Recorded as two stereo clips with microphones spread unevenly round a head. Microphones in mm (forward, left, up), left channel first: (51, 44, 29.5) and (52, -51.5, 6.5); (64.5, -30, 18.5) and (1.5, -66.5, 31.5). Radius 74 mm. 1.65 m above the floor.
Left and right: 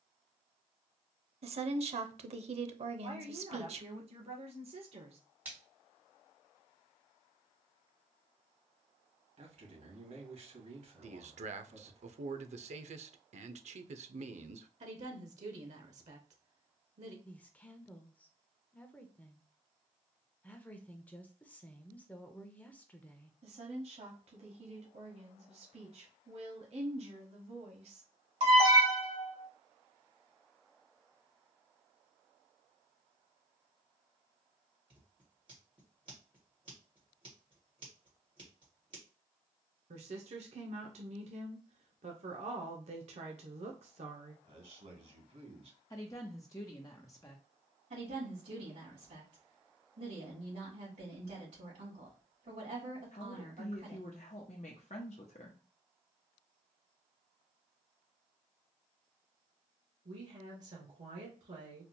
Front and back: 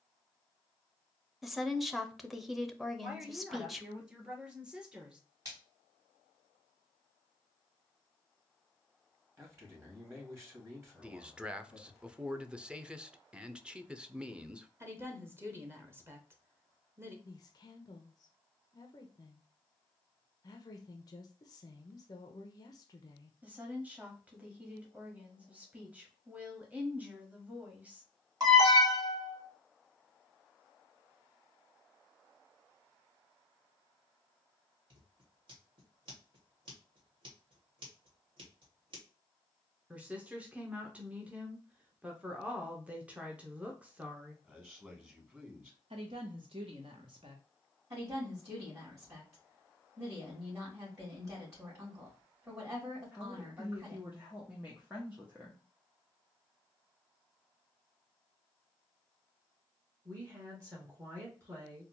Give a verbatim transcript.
A sudden shock to the heated Why are organs of you not up speech. here with your brothers and sisters? These drafts afford the safest and cheapest means Had he done his duty in that respect, knitting these candles, everything, everything just the same as though it were yesterday. A sudden shock to the heated organs of speech will injure the voice. Her sisters came out to meet him, but for all they tried to look sorry. As slight as you please. Had he done his duty in that respect. Had he done his duty in that respect, Lydia need not have been indebted to her uncle for whatever of How honor or credit. If you were to help me make friends with her. We had some quiet play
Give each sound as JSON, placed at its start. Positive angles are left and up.
{"t": 1.4, "sound": "a woman speaking", "azimuth_deg": -65, "distance_m": 0.7}
{"t": 3.0, "sound": "a woman speaking", "azimuth_deg": -80, "distance_m": 2.0}
{"t": 5.5, "sound": "a splash", "azimuth_deg": -175, "distance_m": 1.8}
{"t": 9.4, "sound": "a man speaking", "azimuth_deg": -95, "distance_m": 2.0}
{"t": 11.0, "sound": "a man speaking", "azimuth_deg": -75, "distance_m": 0.5}
{"t": 14.8, "sound": "a woman speaking", "azimuth_deg": -90, "distance_m": 1.0}
{"t": 17.2, "sound": "a woman speaking", "azimuth_deg": 55, "distance_m": 0.6}
{"t": 23.4, "sound": "a woman speaking", "azimuth_deg": -75, "distance_m": 1.0}
{"t": 28.4, "sound": "an alarm", "azimuth_deg": -105, "distance_m": 2.5}
{"t": 34.9, "sound": "scissors", "azimuth_deg": -155, "distance_m": 1.3}
{"t": 39.9, "sound": "a woman speaking", "azimuth_deg": -90, "distance_m": 0.6}
{"t": 44.4, "sound": "a man speaking", "azimuth_deg": -80, "distance_m": 1.7}
{"t": 45.9, "sound": "a woman speaking", "azimuth_deg": 160, "distance_m": 0.6}
{"t": 47.9, "sound": "a woman speaking", "azimuth_deg": -100, "distance_m": 2.0}
{"t": 53.1, "sound": "a woman speaking", "azimuth_deg": 130, "distance_m": 0.6}
{"t": 60.0, "sound": "a woman speaking", "azimuth_deg": -105, "distance_m": 1.4}